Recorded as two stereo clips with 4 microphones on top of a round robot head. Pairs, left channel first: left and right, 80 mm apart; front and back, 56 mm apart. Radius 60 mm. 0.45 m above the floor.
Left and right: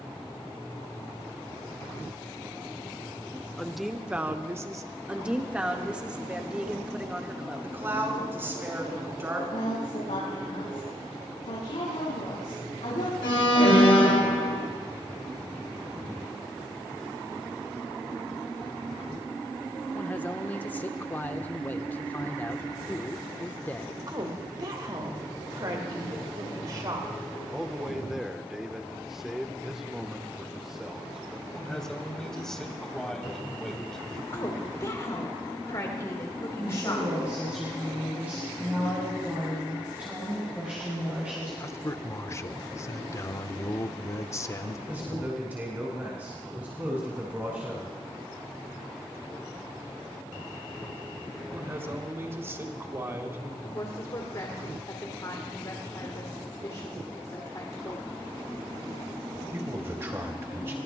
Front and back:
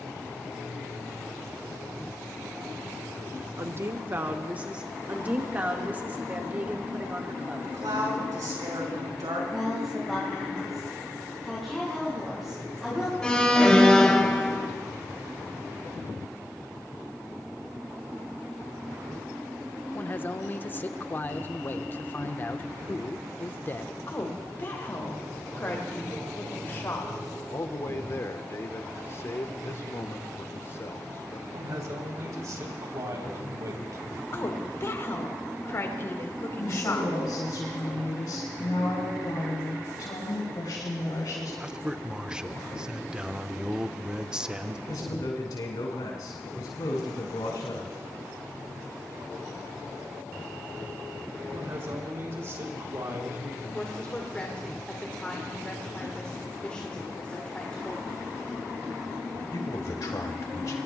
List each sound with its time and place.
3.6 s a woman speaking: 170° left, 1.2 m; by 5.0 s 105° right, 1.2 m
5.1 s a woman speaking: 155° right, 1.2 m
7.6 s a woman speaking: 150° right, 5.5 m
9.5 s a woman speaking: 90° left, 5 m
13.2 s an alarm: 75° left, 1.9 m
19.9 s a man speaking: 35° left, 1.0 m
24.1 s a woman speaking: 50° right, 2.5 m
27.5 s a man speaking: 5° right, 1.0 m
31.5 s a man speaking: 175° left, 3 m
34.3 s a woman speaking: 35° left, 2.5 m
36.6 s a woman speaking: 15° right, 5 m
41.6 s a man speaking: 115° left, 0.9 m
44.9 s a man speaking: 15° right, 6 m
51.5 s a man speaking: 140° right, 2 m
53.6 s a woman speaking: 65° left, 1.9 m
59.5 s a man speaking: 25° right, 2 m